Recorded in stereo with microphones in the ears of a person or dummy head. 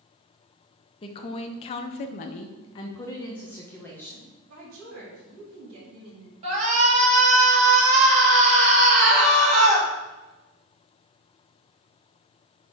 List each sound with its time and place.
1.0 s a woman speaking: 30° left (ahead or behind), 1.0 m; by 4.3 s 10° left (ahead or behind), 1.6 m
4.5 s a woman speaking: 80° right, 3.5 m
6.4 s a shout: 40° right (ahead or behind), 2.5 m